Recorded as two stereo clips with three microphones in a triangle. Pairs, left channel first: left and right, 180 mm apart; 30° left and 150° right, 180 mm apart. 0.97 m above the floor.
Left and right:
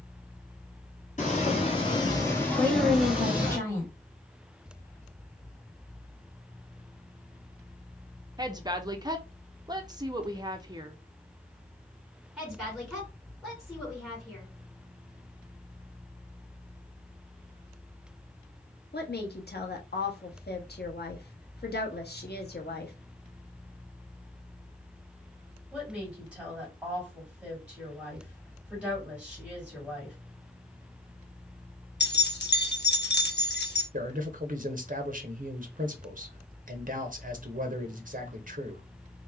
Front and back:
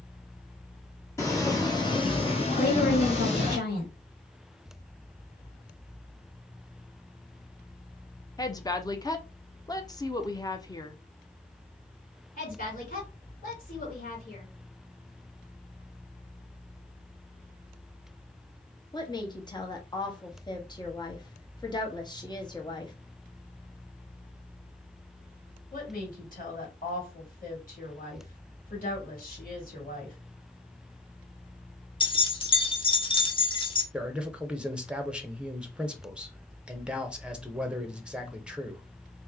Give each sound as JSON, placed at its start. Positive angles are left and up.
{"t": 1.2, "sound": "footsteps", "azimuth_deg": 95, "distance_m": 1.2}
{"t": 2.6, "sound": "a woman speaking", "azimuth_deg": 15, "distance_m": 1.3}
{"t": 8.4, "sound": "a woman speaking", "azimuth_deg": -35, "distance_m": 0.5}
{"t": 12.4, "sound": "a woman speaking", "azimuth_deg": 0, "distance_m": 1.8}
{"t": 18.9, "sound": "a woman speaking", "azimuth_deg": 95, "distance_m": 0.8}
{"t": 25.7, "sound": "a woman speaking", "azimuth_deg": -5, "distance_m": 1.7}
{"t": 32.0, "sound": "keys jangling", "azimuth_deg": 90, "distance_m": 0.8}
{"t": 33.9, "sound": "a man speaking", "azimuth_deg": -65, "distance_m": 0.7}